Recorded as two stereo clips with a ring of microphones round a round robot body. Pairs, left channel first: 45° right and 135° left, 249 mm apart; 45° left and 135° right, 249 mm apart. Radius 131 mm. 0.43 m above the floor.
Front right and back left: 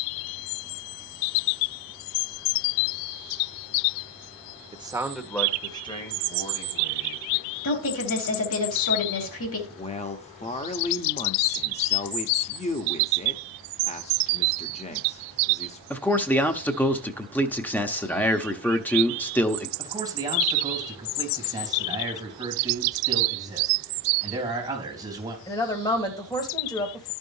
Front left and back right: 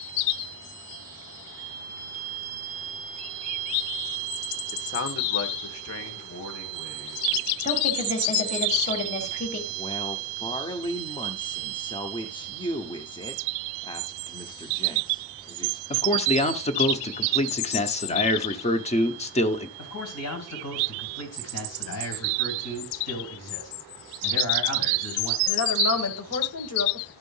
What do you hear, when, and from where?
4.7 s a man speaking: 75° left, 1.0 m; by 7.5 s 10° left, 3.5 m
7.6 s a woman speaking: 15° right, 3 m
9.7 s a man speaking: 10° right, 0.8 m
15.9 s a man speaking: 30° left, 0.9 m
19.8 s a man speaking: 60° left, 3.5 m
25.5 s a woman speaking: 30° left, 2 m